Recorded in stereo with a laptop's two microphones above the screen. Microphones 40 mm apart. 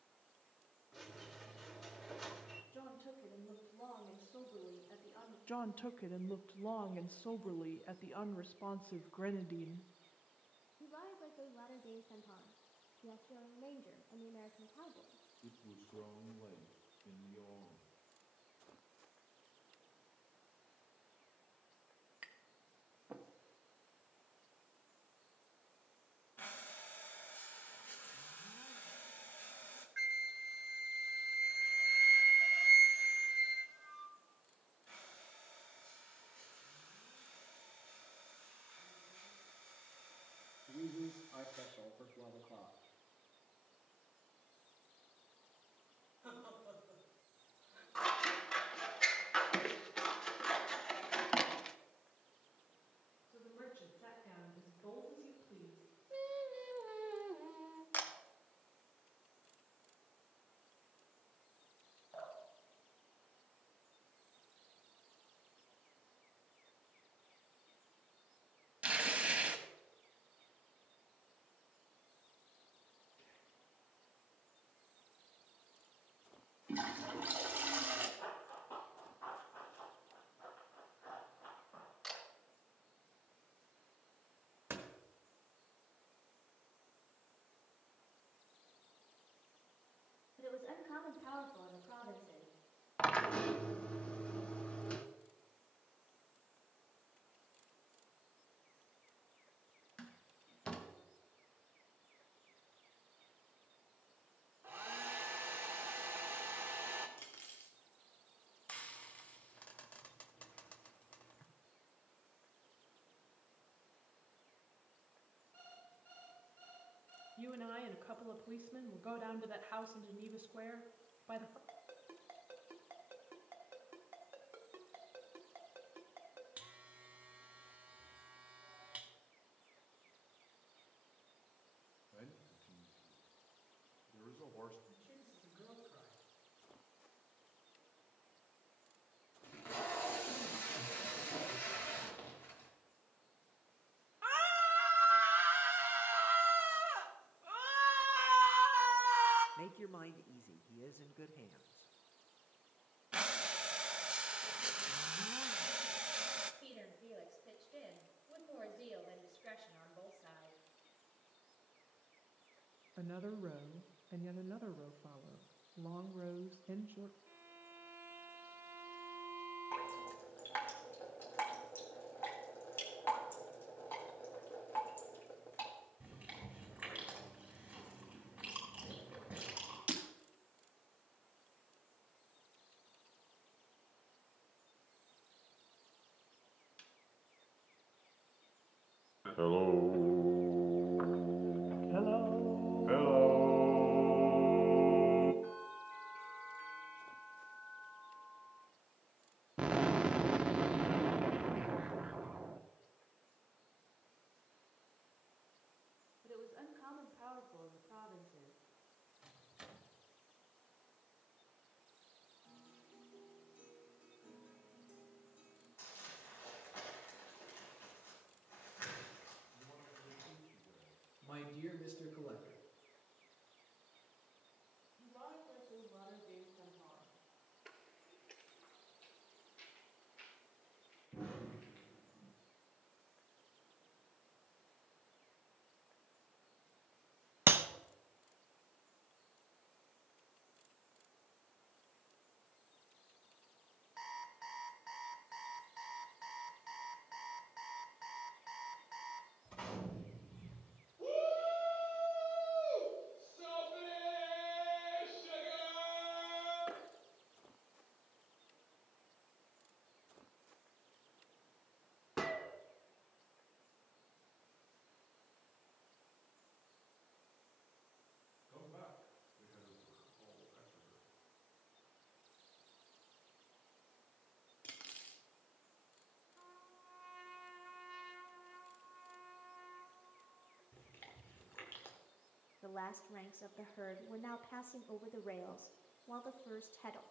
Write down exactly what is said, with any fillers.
John took it and looked long and soberly at the un- John took it and looked long and soberly at the unresponsive Grenadine. You ride like those latter-day centaurs. You have your ranger and the American cowboy. It was growing late in the autumn. Uses are special for twelve o'clock. So the merchant sat down as bold as you please. But it was uncommon powerful in the provinces. You and I and a couple of policemen will go down to that house in Geneva Square by the... Then continued he, there is a horse... The chicks is a girl's cry. Make your mind easy. He is in good hands. Peter and Felix pitched in, with more zeal than discretion on both sides. Another row, and yet another row followed. Long rows and short... Hello. Hello. Hello. But it was uncommon powerful in the provinces. My dear Mister Collector, you ride like those latter-day centaurs. Come back. We have called Exeter. The last ranks of the herd were now passing over the rails, while the first had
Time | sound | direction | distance
0.9 | a squeak | 5° left (ahead or behind) | 1.5 m
2.7 | a woman speaking | 60° left (ahead or behind) | 2.5 m
5.5 | a woman speaking | 40° left (ahead or behind) | 0.6 m
10.8 | a woman speaking | 65° left (ahead or behind) | 0.6 m
15.4 | a man speaking | 65° left (ahead or behind) | 1.1 m
22.2 | tapping | 40° right (ahead or behind) | 0.6 m
26.4 | breathing | 55° left (ahead or behind) | 0.8 m
30.0 | a flute | 10° right (ahead or behind) | 0.5 m
34.9 | breathing | 25° left (ahead or behind) | 6 m
40.7 | a man speaking | 10° left (ahead or behind) | 1.6 m
46.2 | laughter | 30° right (ahead or behind) | 4 m
48.0 | scissors | 15° left (ahead or behind) | 0.6 m
53.3 | a woman speaking | 80° left | 4 m
56.1 | singing | 30° right (ahead or behind) | 0.9 m
57.9 | a camera shutter | 55° left (ahead or behind) | 0.8 m
62.1 | dripping | 70° left (ahead or behind) | 3 m
68.8 | tearing paper | 35° right (ahead or behind) | 1.0 m
73.2 | whispering | 40° left (ahead or behind) | 1.6 m
76.7 | a toilet flushing | 50° right (ahead or behind) | 1.3 m
78.2 | running footsteps | 80° left | 6 m
82.0 | a camera shutter | 15° left (ahead or behind) | 5 m
84.7 | a door slam | 80° right | 1.2 m
90.4 | a woman speaking | 50° left (ahead or behind) | 2.5 m
93.0 | a drill | 30° left (ahead or behind) | 0.8 m
100.0 | a door slam | 25° left (ahead or behind) | 0.9 m
104.6 | a hair dryer | 65° right (ahead or behind) | 1.2 m
107.2 | cutlery clinking | 75° left (ahead or behind) | 1.4 m
108.7 | frying | 40° left (ahead or behind) | 0.8 m
115.5 | an alarm clock | 55° left (ahead or behind) | 2.5 m
117.4 | a woman speaking | 45° right (ahead or behind) | 1.2 m
121.7 | a ringtone | 80° right | 1.0 m
126.6 | a buzzer | 35° right (ahead or behind) | 1.1 m
132.1 | a man speaking | 45° left (ahead or behind) | 1.4 m
134.9 | a man speaking | centre (ahead or behind) | 3.5 m
139.4 | tape being pulled | 70° left (ahead or behind) | 1.9 m
144.2 | a scream | 65° right (ahead or behind) | 0.8 m
149.6 | a woman speaking | 65° left (ahead or behind) | 0.6 m
153.1 | breathing | 25° right (ahead or behind) | 0.6 m
156.6 | a woman speaking | 10° left (ahead or behind) | 2.5 m
163.0 | a woman speaking | 55° right (ahead or behind) | 0.5 m
167.3 | a violin | 85° right | 0.9 m
169.7 | dripping | 70° left (ahead or behind) | 1.7 m
176.0 | chewing | 35° right (ahead or behind) | 4 m
179.9 | breaking glass | 35° right (ahead or behind) | 1.4 m
186.8 | a snare drum | 35° left (ahead or behind) | 0.7 m
189.2 | singing | 10° left (ahead or behind) | 0.5 m
195.4 | a bell | 70° left (ahead or behind) | 6 m
199.6 | an explosion | 25° right (ahead or behind) | 0.6 m
206.2 | a woman speaking | 45° right (ahead or behind) | 1.1 m
209.2 | a microwave | 15° right (ahead or behind) | 1.4 m
212.4 | a guitar | 30° right (ahead or behind) | 3 m
215.8 | crumpling | 85° left | 4 m
219.5 | a man speaking | 65° left (ahead or behind) | 5 m
221.2 | a man speaking | 70° left (ahead or behind) | 5 m
225.0 | a woman speaking | centre (ahead or behind) | 3.5 m
227.7 | footsteps | 5° right (ahead or behind) | 1.0 m
231.1 | an explosion | 35° left (ahead or behind) | 5.5 m
237.5 | a clap | 75° right (ahead or behind) | 0.5 m
244.0 | an alarm clock | 10° right (ahead or behind) | 1.8 m
249.4 | a gunshot | 35° left (ahead or behind) | 5 m
251.0 | a shout | 50° left (ahead or behind) | 3.5 m
256.7 | a clap | 50° right (ahead or behind) | 3 m
262.2 | a gunshot | 5° left (ahead or behind) | 1.0 m
268.5 | a man speaking | 35° left (ahead or behind) | 6.5 m
274.6 | cutlery clinking | 45° left (ahead or behind) | 0.8 m
276.4 | a trumpet | 10° right (ahead or behind) | 0.8 m
280.7 | chewing | 60° left (ahead or behind) | 1.2 m
282.6 | a woman speaking | 55° left (ahead or behind) | 0.9 m